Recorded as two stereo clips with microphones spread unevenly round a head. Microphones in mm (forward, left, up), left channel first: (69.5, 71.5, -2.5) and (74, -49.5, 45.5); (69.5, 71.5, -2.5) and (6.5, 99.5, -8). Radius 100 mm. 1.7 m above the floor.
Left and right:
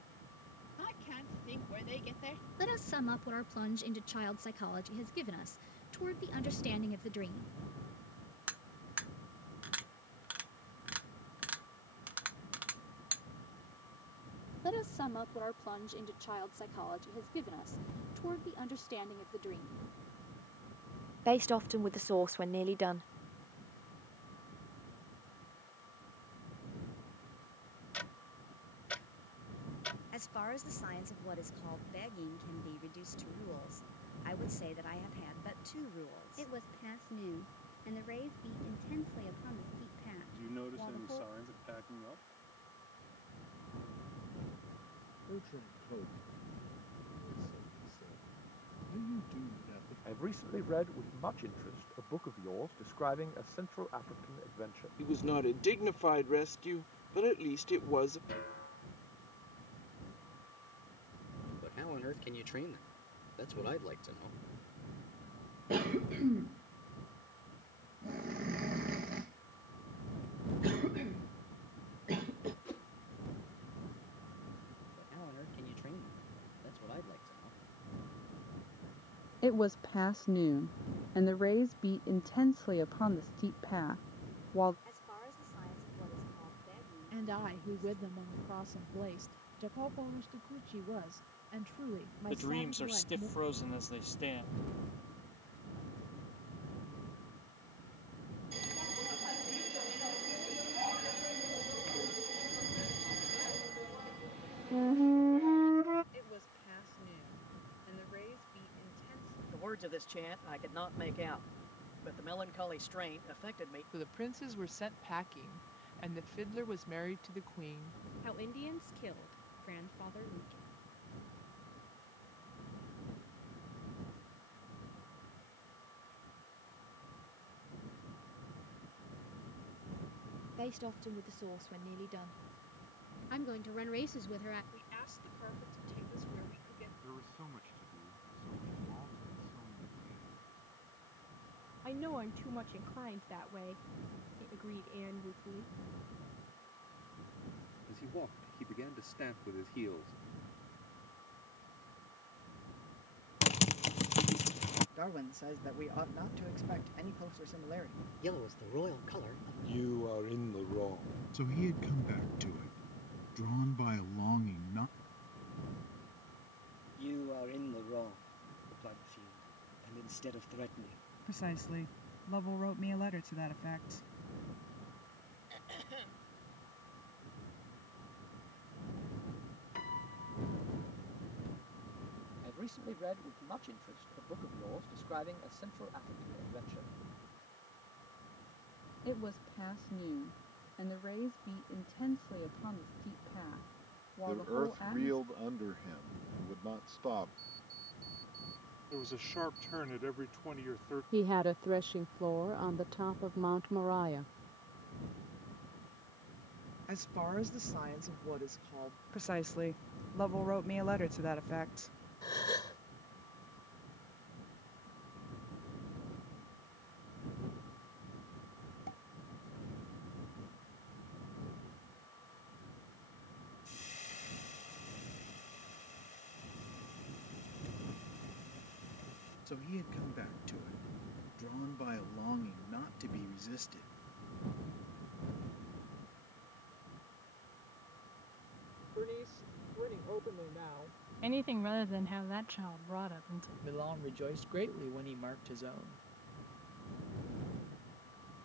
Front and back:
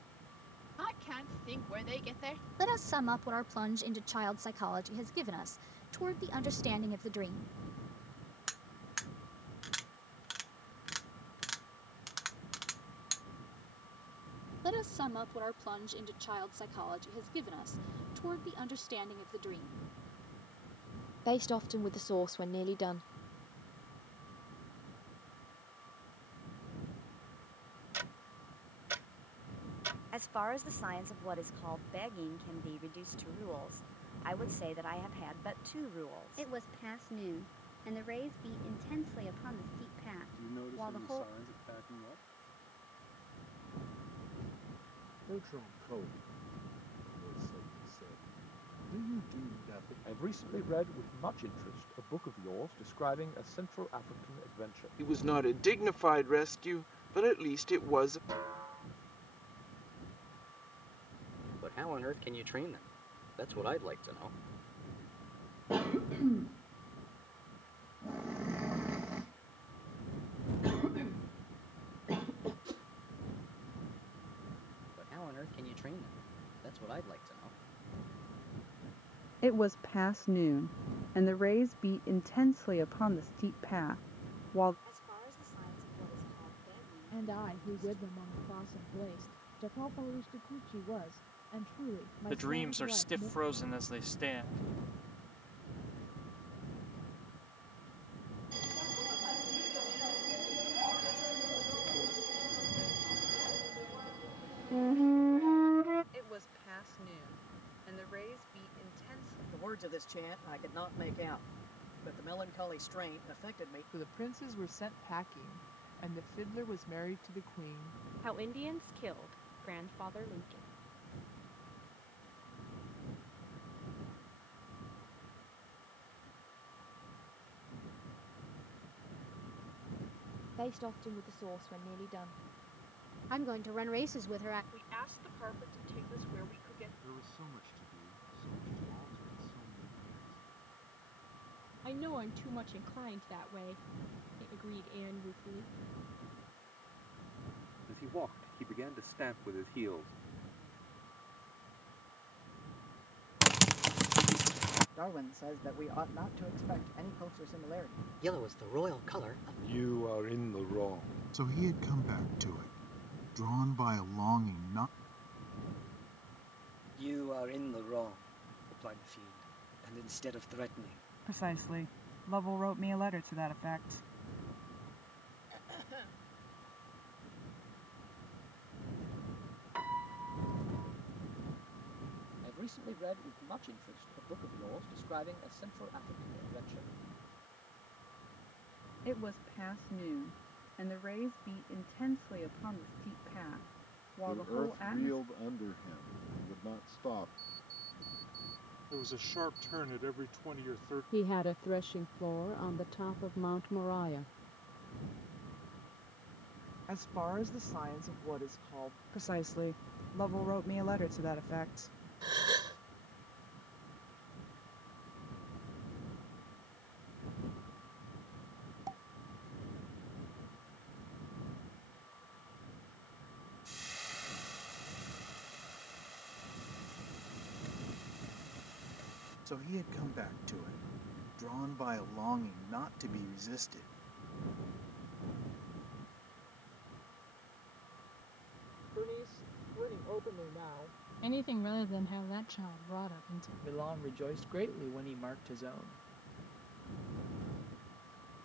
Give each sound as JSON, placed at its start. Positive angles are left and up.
{"t": 0.8, "sound": "a woman speaking", "azimuth_deg": 70}
{"t": 2.6, "sound": "a woman speaking", "azimuth_deg": 120}
{"t": 8.5, "sound": "cutlery clinking", "azimuth_deg": -110}
{"t": 14.6, "sound": "a woman speaking", "azimuth_deg": 165}
{"t": 21.2, "sound": "a woman speaking", "azimuth_deg": -25}
{"t": 27.9, "sound": "ticking", "azimuth_deg": -160}
{"t": 30.1, "sound": "a woman speaking", "azimuth_deg": 90}
{"t": 36.4, "sound": "a woman speaking", "azimuth_deg": 70}
{"t": 40.3, "sound": "a man speaking", "azimuth_deg": -15}
{"t": 45.3, "sound": "a man speaking", "azimuth_deg": 115}
{"t": 50.0, "sound": "a man speaking", "azimuth_deg": 10}
{"t": 55.0, "sound": "a woman speaking", "azimuth_deg": 60}
{"t": 58.3, "sound": "a snare drum", "azimuth_deg": 125}
{"t": 61.6, "sound": "a man speaking", "azimuth_deg": 95}
{"t": 65.7, "sound": "a cough", "azimuth_deg": -125}
{"t": 72.7, "sound": "a whoosh", "azimuth_deg": 175}
{"t": 75.0, "sound": "a man speaking", "azimuth_deg": 75}
{"t": 79.4, "sound": "a woman speaking", "azimuth_deg": 30}
{"t": 84.8, "sound": "a woman speaking", "azimuth_deg": -175}
{"t": 87.1, "sound": "a woman speaking", "azimuth_deg": -80}
{"t": 92.3, "sound": "a man speaking", "azimuth_deg": 55}
{"t": 98.5, "sound": "a bell", "azimuth_deg": -150}
{"t": 104.7, "sound": "a flute", "azimuth_deg": -135}
{"t": 106.1, "sound": "a woman speaking", "azimuth_deg": 70}
{"t": 109.5, "sound": "a man speaking", "azimuth_deg": 10}
{"t": 113.9, "sound": "a woman speaking", "azimuth_deg": -20}
{"t": 118.2, "sound": "a woman speaking", "azimuth_deg": 85}
{"t": 130.6, "sound": "a woman speaking", "azimuth_deg": -115}
{"t": 133.3, "sound": "a woman speaking", "azimuth_deg": 115}
{"t": 134.7, "sound": "a woman speaking", "azimuth_deg": 90}
{"t": 137.0, "sound": "a man speaking", "azimuth_deg": -165}
{"t": 141.8, "sound": "a woman speaking", "azimuth_deg": -160}
{"t": 147.9, "sound": "a man speaking", "azimuth_deg": 100}
{"t": 153.4, "sound": "typing on a keyboard", "azimuth_deg": 60}
{"t": 155.0, "sound": "a man speaking", "azimuth_deg": -125}
{"t": 158.2, "sound": "a man speaking", "azimuth_deg": 75}
{"t": 159.7, "sound": "a man speaking", "azimuth_deg": 40}
{"t": 161.3, "sound": "a man speaking", "azimuth_deg": 130}
{"t": 167.0, "sound": "a man speaking", "azimuth_deg": 65}
{"t": 171.3, "sound": "a woman speaking", "azimuth_deg": 95}
{"t": 175.5, "sound": "throat clearing", "azimuth_deg": -135}
{"t": 179.8, "sound": "a piano", "azimuth_deg": 90}
{"t": 182.4, "sound": "a man speaking", "azimuth_deg": -160}
{"t": 189.1, "sound": "a woman speaking", "azimuth_deg": 35}
{"t": 194.3, "sound": "a man speaking", "azimuth_deg": -40}
{"t": 197.4, "sound": "an alarm clock", "azimuth_deg": -150}
{"t": 198.9, "sound": "a man speaking", "azimuth_deg": 180}
{"t": 201.1, "sound": "a woman speaking", "azimuth_deg": -40}
{"t": 206.9, "sound": "a woman speaking", "azimuth_deg": -125}
{"t": 209.1, "sound": "a woman speaking", "azimuth_deg": 0}
{"t": 212.2, "sound": "a gasp", "azimuth_deg": 170}
{"t": 218.9, "sound": "a pop", "azimuth_deg": 135}
{"t": 223.7, "sound": "frying", "azimuth_deg": 70}
{"t": 229.5, "sound": "a man speaking", "azimuth_deg": 120}
{"t": 238.9, "sound": "a woman speaking", "azimuth_deg": -145}
{"t": 241.2, "sound": "a woman speaking", "azimuth_deg": -30}
{"t": 243.6, "sound": "a man speaking", "azimuth_deg": -115}